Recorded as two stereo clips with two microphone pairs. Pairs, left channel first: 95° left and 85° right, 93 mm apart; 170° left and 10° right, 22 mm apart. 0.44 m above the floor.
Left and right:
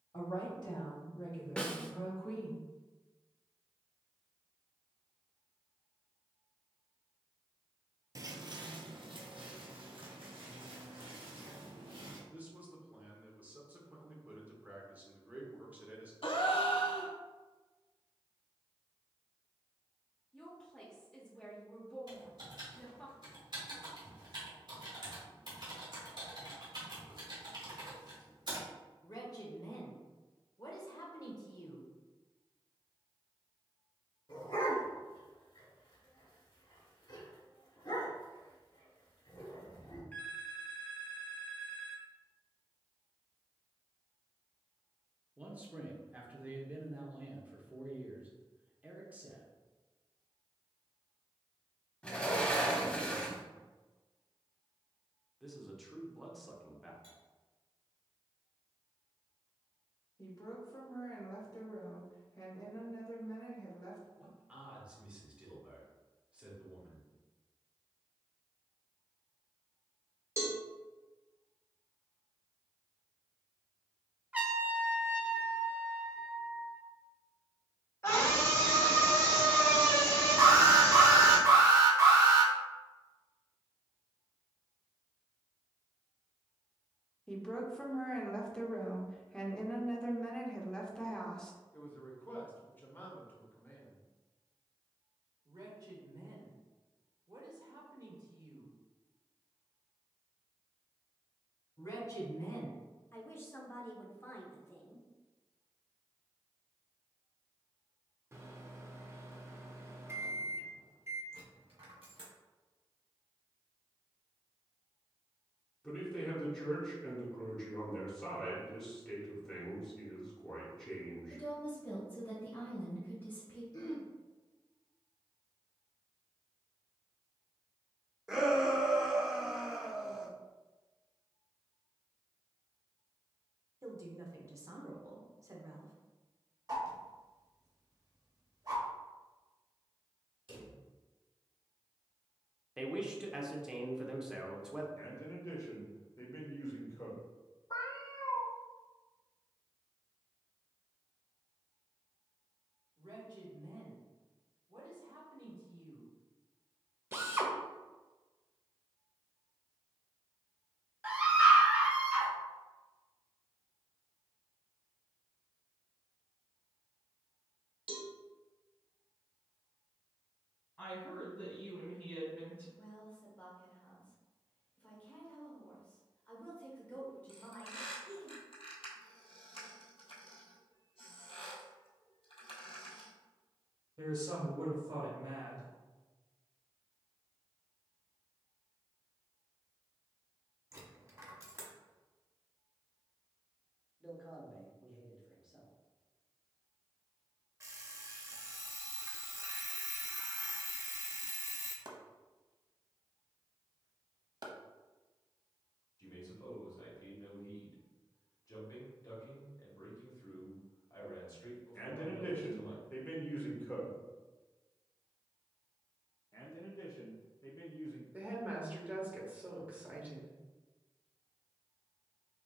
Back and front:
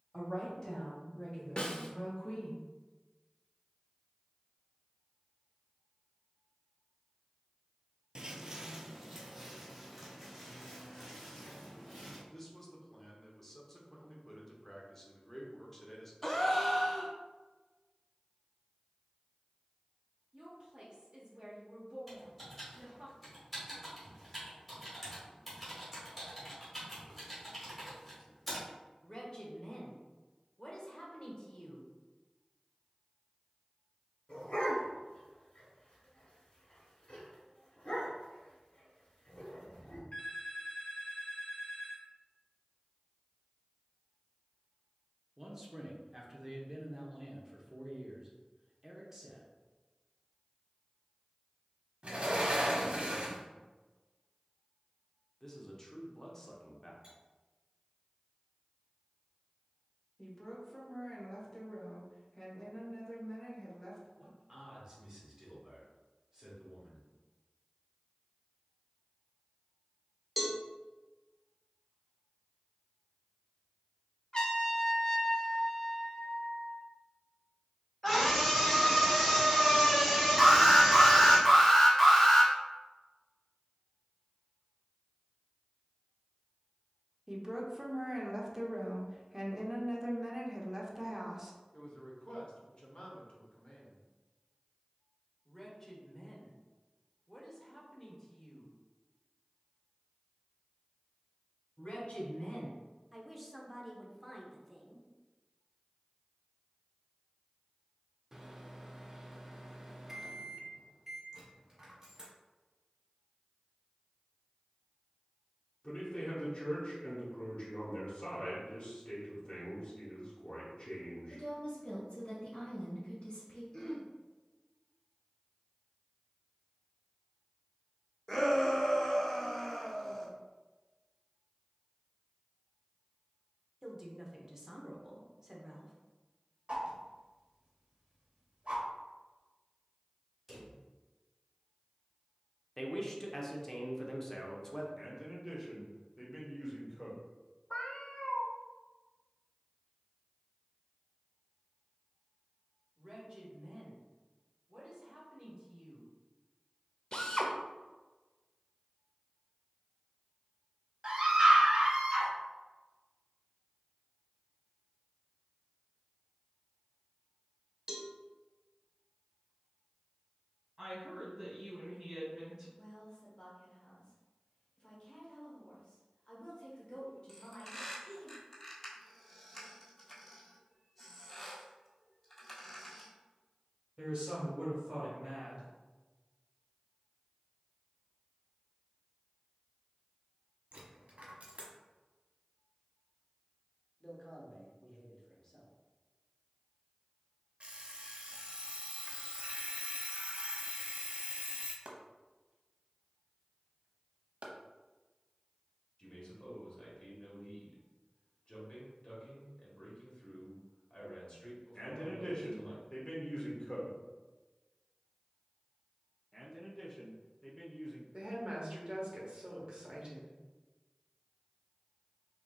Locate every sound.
0.1 s a woman speaking: 100° left, 1.9 m; by 2.6 s straight behind, 1.2 m
1.6 s a snare drum: 170° left, 0.7 m
8.2 s footsteps: 55° right, 0.5 m; by 12.2 s 100° right, 2.5 m
12.3 s a man speaking: 135° right, 0.9 m
16.2 s a gasp: 95° left, 0.6 m
20.3 s a woman speaking: 20° left, 1.0 m
22.1 s typing on a keyboard: 105° right, 1.8 m
29.0 s a man speaking: 125° left, 1.1 m
34.3 s a dog barking: 125° left, 1.7 m
40.1 s a phone ringing: 165° left, 1.2 m
45.4 s a man speaking: 45° right, 0.9 m
52.0 s a sliding door: 20° left, 0.9 m
55.4 s a man speaking: 175° right, 0.8 m
57.0 s cutlery clinking: 75° right, 1.8 m
60.2 s a woman speaking: 95° left, 1.0 m
64.2 s a man speaking: 20° right, 1.5 m
70.4 s a cowbell: 100° right, 1.0 m
74.3 s a trumpet: 155° right, 0.8 m
78.0 s a scream: 85° left, 1.6 m
80.4 s an alarm: 115° right, 1.0 m
87.3 s a woman speaking: 30° left, 0.7 m
91.7 s a man speaking: 155° left, 1.1 m
95.5 s a man speaking: 115° right, 1.1 m
101.8 s a man speaking: 140° left, 1.9 m
103.1 s a woman speaking: 80° left, 0.8 m
108.3 s a microwave: 65° right, 0.6 m
111.3 s a dropped coin: 80° right, 1.4 m
115.8 s a man speaking: 170° left, 1.3 m
121.3 s a woman speaking: 160° left, 1.4 m
123.7 s throat clearing: 120° left, 1.1 m
128.3 s a shout: 160° right, 0.9 m
133.8 s a woman speaking: 70° right, 0.9 m
136.7 s a whoosh: 40° right, 1.0 m
140.5 s a drawer: 100° right, 1.8 m
142.8 s a man speaking: 155° right, 0.7 m
145.0 s a man speaking: 60° left, 1.0 m
147.7 s a cat meowing: 130° left, 0.7 m
153.0 s a man speaking: 70° right, 1.9 m
157.1 s a drill: 145° right, 0.6 m
161.0 s a scream: 20° right, 0.9 m
167.9 s a cowbell: 70° right, 0.7 m
170.8 s a woman speaking: 35° left, 1.7 m
172.8 s a woman speaking: 160° left, 1.6 m
177.3 s a squeak: 90° left, 1.5 m
184.0 s a man speaking: 50° right, 1.7 m
190.7 s a dropped coin: 30° right, 1.0 m
194.0 s a man speaking: 160° right, 1.2 m
197.6 s an alarm clock: 30° right, 0.7 m
201.8 s chopping: 40° right, 0.7 m
206.0 s a man speaking: 130° left, 1.6 m
211.8 s a man speaking: 150° left, 1.0 m
216.3 s a man speaking: 105° left, 1.1 m
218.1 s a woman speaking: 20° right, 1.0 m